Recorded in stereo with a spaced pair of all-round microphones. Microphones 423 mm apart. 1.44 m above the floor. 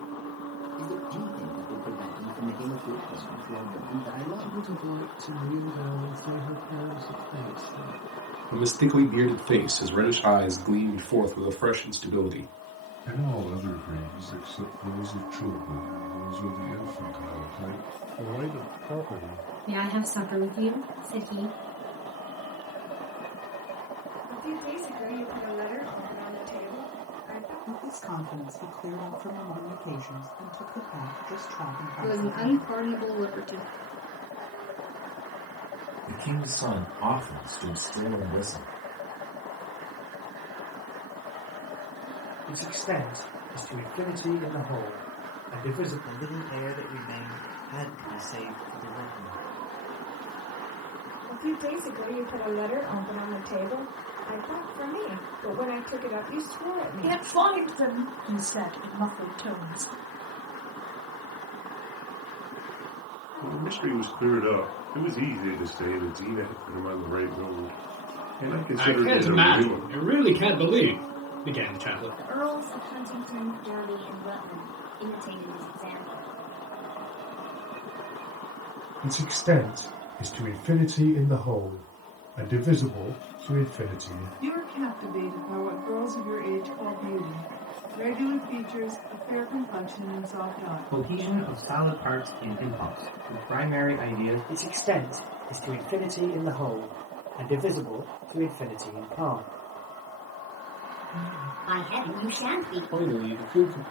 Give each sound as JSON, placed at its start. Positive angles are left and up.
{"t": 0.8, "sound": "a man speaking", "side_deg": -10, "distance_m": 1.2}
{"t": 4.4, "sound": "a woman speaking", "side_deg": -35, "distance_m": 1.2}
{"t": 8.5, "sound": "a man speaking", "side_deg": -75, "distance_m": 0.8}
{"t": 13.1, "sound": "a man speaking", "side_deg": 0, "distance_m": 2.0}
{"t": 18.2, "sound": "a man speaking", "side_deg": 0, "distance_m": 0.6}
{"t": 19.7, "sound": "a woman speaking", "side_deg": -35, "distance_m": 1.4}
{"t": 24.3, "sound": "a woman speaking", "side_deg": -25, "distance_m": 1.9}
{"t": 27.7, "sound": "a woman speaking", "side_deg": 10, "distance_m": 1.4}
{"t": 32.0, "sound": "a woman speaking", "side_deg": 35, "distance_m": 0.9}
{"t": 36.1, "sound": "a man speaking", "side_deg": -75, "distance_m": 0.9}
{"t": 42.5, "sound": "a man speaking", "side_deg": 10, "distance_m": 1.8}
{"t": 46.1, "sound": "a man speaking", "side_deg": 20, "distance_m": 1.1}
{"t": 51.3, "sound": "a woman speaking", "side_deg": -20, "distance_m": 2.0}
{"t": 57.0, "sound": "a woman speaking", "side_deg": -70, "distance_m": 0.8}
{"t": 63.4, "sound": "a man speaking", "side_deg": -40, "distance_m": 1.0}
{"t": 68.8, "sound": "a man speaking", "side_deg": -30, "distance_m": 1.9}
{"t": 72.2, "sound": "a woman speaking", "side_deg": -5, "distance_m": 1.6}
{"t": 79.0, "sound": "a man speaking", "side_deg": -25, "distance_m": 2.0}
{"t": 84.4, "sound": "a woman speaking", "side_deg": -40, "distance_m": 1.2}
{"t": 90.9, "sound": "a man speaking", "side_deg": -70, "distance_m": 0.9}
{"t": 94.5, "sound": "a man speaking", "side_deg": -15, "distance_m": 1.4}
{"t": 101.1, "sound": "a woman speaking", "side_deg": -25, "distance_m": 2.0}
{"t": 102.9, "sound": "a man speaking", "side_deg": -15, "distance_m": 0.8}